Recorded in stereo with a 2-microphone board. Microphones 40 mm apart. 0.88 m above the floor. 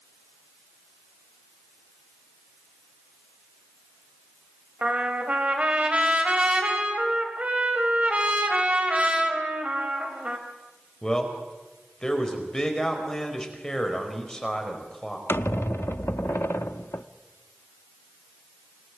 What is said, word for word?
Well, there was a big outlandish parrot on each side of the clock.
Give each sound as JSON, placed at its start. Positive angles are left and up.
{"t": 4.8, "sound": "a trumpet", "side_deg": -35, "distance_m": 3.0}
{"t": 11.0, "sound": "a man speaking", "side_deg": 15, "distance_m": 4.5}
{"t": 15.3, "sound": "a squeak", "side_deg": 75, "distance_m": 0.9}